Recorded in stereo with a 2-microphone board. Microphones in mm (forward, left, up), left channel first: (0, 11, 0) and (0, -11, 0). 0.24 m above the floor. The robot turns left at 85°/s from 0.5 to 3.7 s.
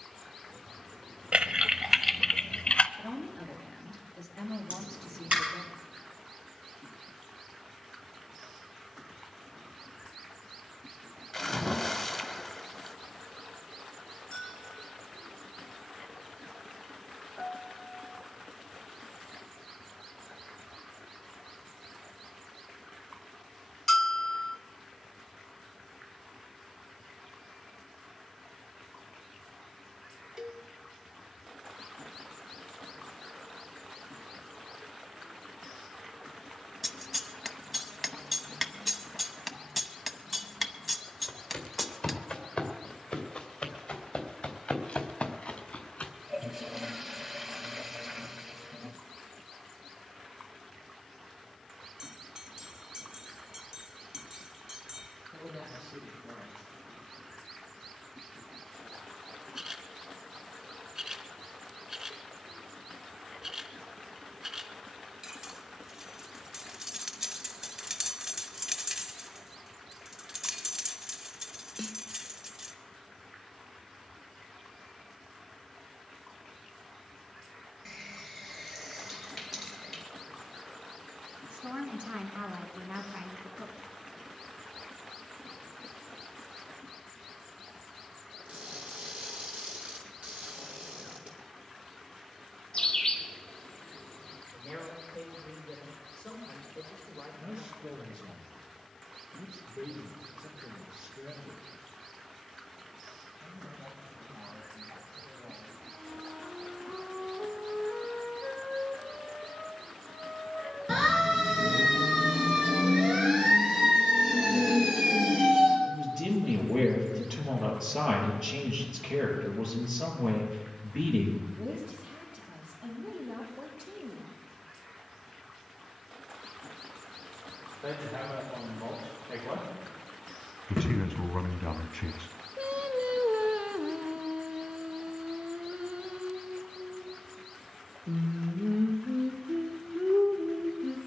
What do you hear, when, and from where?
1.3 s typing on a keyboard: 60° right (ahead or behind), 0.6 m; by 2.9 s 70° left (ahead or behind), 0.6 m
3.0 s a woman speaking: 125° right, 3.5 m; by 5.7 s 170° left, 3.5 m
4.7 s a pop: 65° right (ahead or behind), 5 m
11.3 s a splash: 10° left (ahead or behind), 1.0 m
14.3 s a bell: 35° left (ahead or behind), 4.5 m
17.4 s a piano: 15° right (ahead or behind), 1.0 m
23.9 s a bell: 5° left (ahead or behind), 1.0 m
30.4 s a cowbell: 35° right (ahead or behind), 1.9 m
36.8 s scissors: centre (ahead or behind), 0.7 m
41.3 s footsteps: 30° left (ahead or behind), 4 m; by 46.1 s 60° left (ahead or behind), 2 m
46.2 s a toilet flushing: 15° right (ahead or behind), 1.0 m
52.0 s a bell: 30° right (ahead or behind), 2 m
55.3 s a man speaking: 40° right (ahead or behind), 7 m
59.5 s a camera shutter: 25° right (ahead or behind), 1.5 m
65.2 s cutlery clinking: 25° right (ahead or behind), 1.7 m
71.8 s a snare drum: 5° right (ahead or behind), 0.7 m
77.8 s a running tap: 5° right (ahead or behind), 2.5 m
81.5 s a woman speaking: 50° right (ahead or behind), 2.5 m
88.5 s crushing: 65° right (ahead or behind), 4 m
92.7 s a bird: 30° left (ahead or behind), 1.9 m
94.5 s a man speaking: 20° left (ahead or behind), 9 m
97.4 s a man speaking: 45° right (ahead or behind), 4 m
103.4 s a man speaking: 60° right (ahead or behind), 8.5 m
105.9 s a flute: 10° right (ahead or behind), 8.5 m
110.9 s a siren: 10° right (ahead or behind), 4.5 m; by 115.8 s 50° right (ahead or behind), 6.5 m
115.8 s a man speaking: 20° right (ahead or behind), 6.5 m
121.5 s a woman speaking: 50° right (ahead or behind), 7 m
127.8 s hammering: 15° right (ahead or behind), 9 m
130.7 s a man speaking: 10° left (ahead or behind), 1.1 m
132.6 s singing: 70° right (ahead or behind), 1.0 m
138.1 s singing: 30° right (ahead or behind), 3 m